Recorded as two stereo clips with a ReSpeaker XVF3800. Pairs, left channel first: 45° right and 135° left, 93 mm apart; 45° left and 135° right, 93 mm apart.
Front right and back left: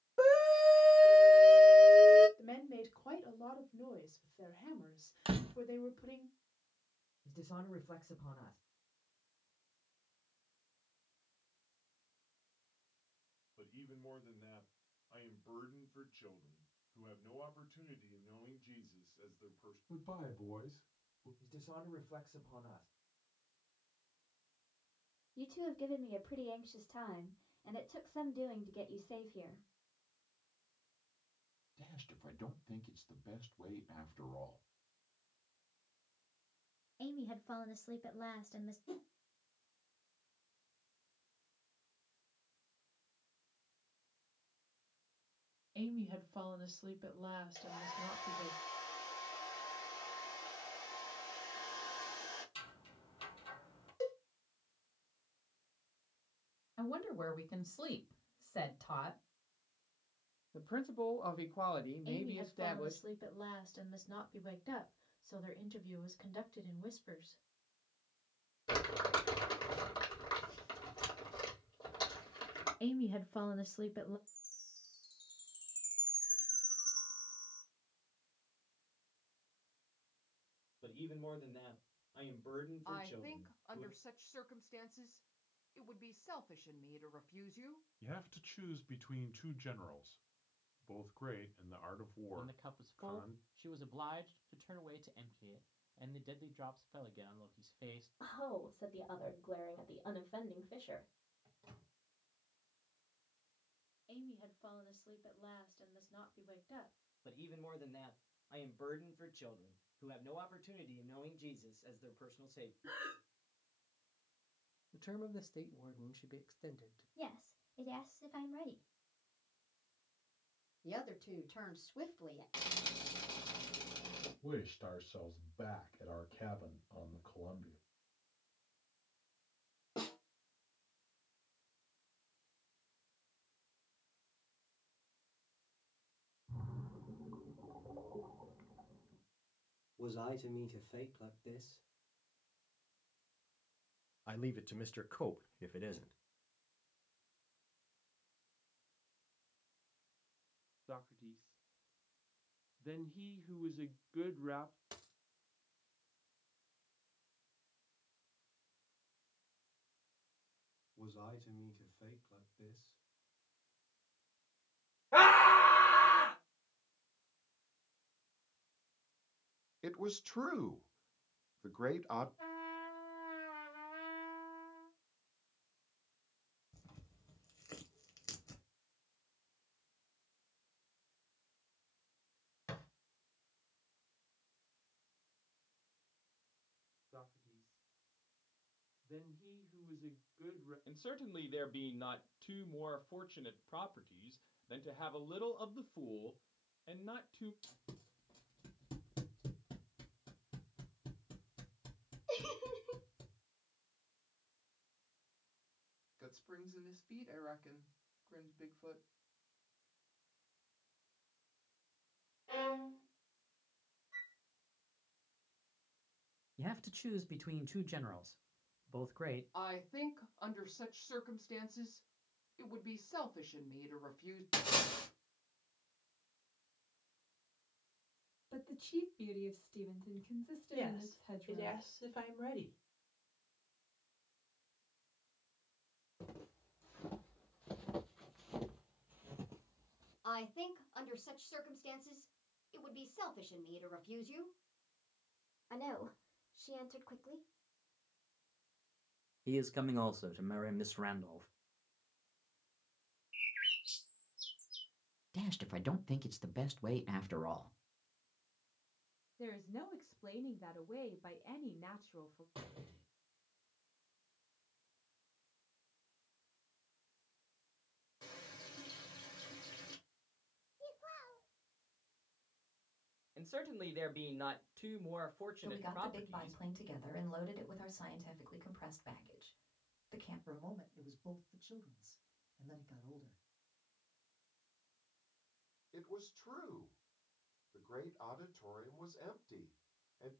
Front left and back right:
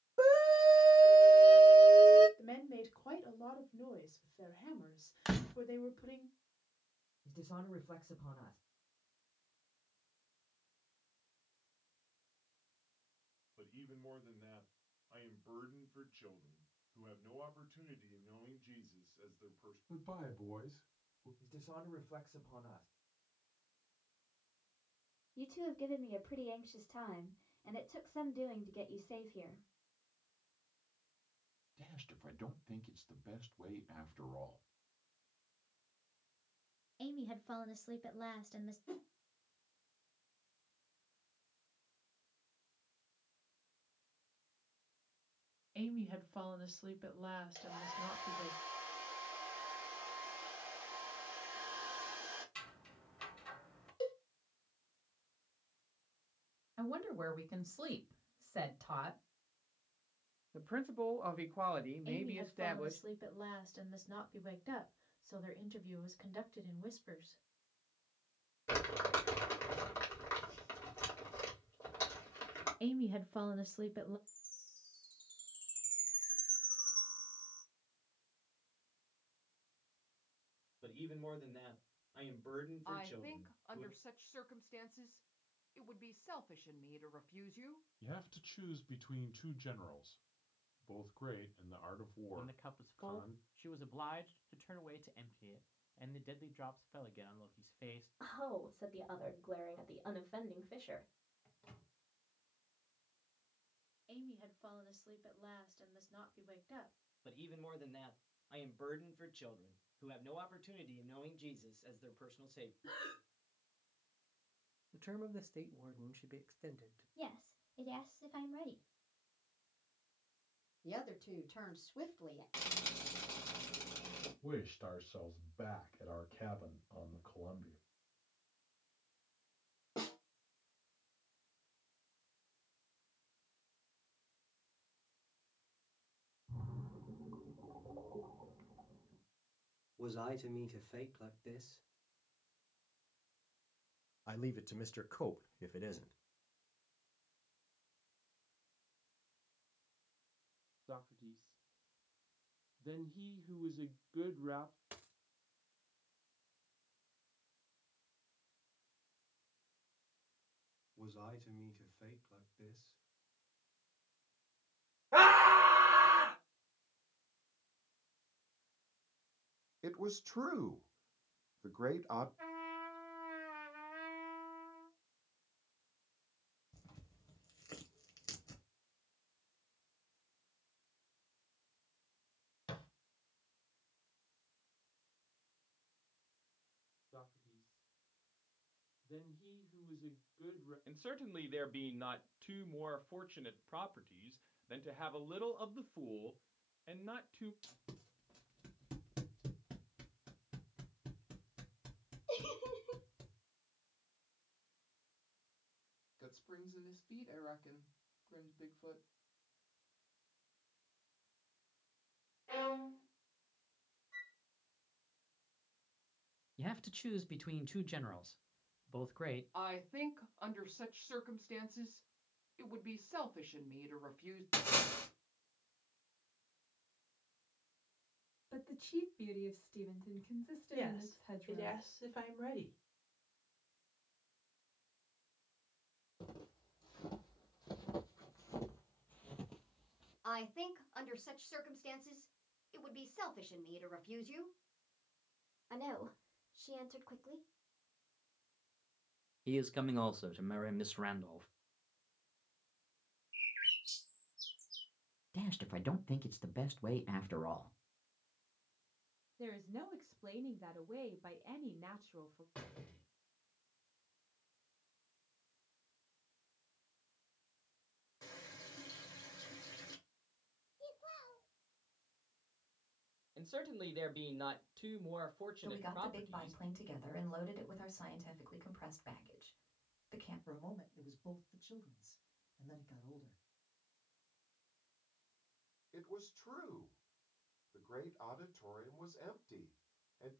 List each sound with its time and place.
0.2 s a scream: 140° right, 0.6 m
2.4 s a woman speaking: straight ahead, 1.7 m
5.2 s a door slam: 135° left, 0.5 m
7.2 s a man speaking: 5° right, 1.9 m
13.6 s a man speaking: 70° right, 1.9 m
19.9 s a man speaking: 35° right, 2.5 m
21.4 s a man speaking: 10° right, 2 m
25.4 s a woman speaking: 10° right, 2.5 m
31.8 s a man speaking: 55° right, 1.5 m
37.0 s a woman speaking: 40° right, 0.8 m
38.9 s a whoosh: 30° right, 0.9 m
45.8 s a woman speaking: 150° left, 1.3 m
47.5 s a hair dryer: 75° right, 1.3 m
52.5 s scissors: 35° right, 1.3 m
54.0 s a cowbell: 10° left, 0.7 m
56.8 s a woman speaking: 80° right, 1.5 m
60.5 s a man speaking: 65° right, 0.7 m
62.0 s a woman speaking: 75° right, 2 m
68.7 s crumpling: 15° right, 2.5 m
72.8 s a woman speaking: 90° right, 0.5 m
74.3 s a chime: 20° right, 1.5 m
80.8 s a man speaking: 45° right, 2.5 m
82.8 s a woman speaking: 10° right, 0.7 m
88.0 s a man speaking: 20° left, 0.7 m
92.3 s a man speaking: 110° left, 0.7 m
98.2 s a woman speaking: 40° right, 1.7 m
101.5 s a microwave: 120° left, 1.0 m
104.1 s a woman speaking: 55° right, 1.8 m
107.2 s a man speaking: 35° right, 1.1 m
112.8 s breathing: 75° left, 1.3 m
114.9 s a man speaking: 75° right, 0.6 m
117.2 s a woman speaking: 10° left, 1.8 m
120.8 s a woman speaking: straight ahead, 1.2 m
122.5 s frying: 10° right, 2.5 m
124.4 s a man speaking: 25° right, 2.5 m
130.0 s a snare drum: 5° right, 1.6 m
136.5 s a splash: 170° right, 1.0 m
140.0 s a man speaking: 50° right, 2 m
144.3 s a man speaking: 10° left, 0.5 m
150.9 s a man speaking: 150° right, 0.6 m
154.9 s a dropped coin: 155° left, 0.7 m
161.0 s a man speaking: 40° right, 1.9 m
165.1 s a scream: 95° right, 0.8 m
169.8 s a man speaking: 145° right, 0.6 m
172.4 s a trumpet: 60° right, 2.5 m
176.7 s tearing paper: straight ahead, 0.9 m
182.7 s a thud: 15° left, 1.6 m
187.1 s a man speaking: 80° left, 1.5 m
190.9 s a man speaking: 65° right, 0.7 m
197.6 s tape being pulled: 55° right, 1.7 m
202.3 s a giggle: 45° left, 1.4 m
206.2 s a woman speaking: 60° left, 1.6 m
212.5 s a violin: 20° right, 2.5 m
214.1 s a flute: 95° left, 1.5 m
216.6 s a man speaking: 120° left, 0.6 m
219.5 s a woman speaking: 70° right, 1.2 m
224.5 s a splash: 20° right, 1.8 m
228.5 s a woman speaking: 25° right, 2.5 m
230.7 s a woman speaking: 20° right, 2.5 m
236.2 s footsteps: 15° left, 1.7 m; by 240.1 s 145° left, 1.0 m
240.2 s a woman speaking: 35° right, 1.7 m
245.7 s a woman speaking: 90° right, 1.3 m
249.5 s a man speaking: 160° left, 0.6 m
253.3 s a bird: 150° right, 0.7 m
255.3 s a man speaking: 50° left, 0.6 m
259.4 s a woman speaking: 90° right, 0.7 m
262.6 s a squeak: 120° left, 1.0 m
268.2 s a running tap: 5° right, 1.8 m
270.8 s a child speaking: 25° left, 0.8 m
273.4 s a man speaking: 165° right, 0.9 m
275.6 s a woman speaking: 15° right, 2.5 m
280.5 s a man speaking: 95° left, 1.5 m
285.9 s a man speaking: 10° right, 2 m